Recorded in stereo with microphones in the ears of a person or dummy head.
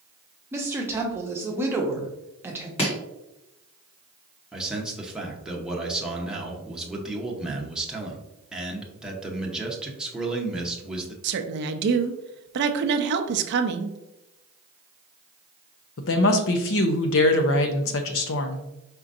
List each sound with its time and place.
0.5 s a woman speaking: 10° right (ahead or behind), 0.8 m
2.8 s chopping: 35° left (ahead or behind), 1.9 m
4.5 s a man speaking: centre (ahead or behind), 0.8 m
11.2 s a woman speaking: 55° right (ahead or behind), 0.6 m
16.0 s a woman speaking: 60° left (ahead or behind), 0.6 m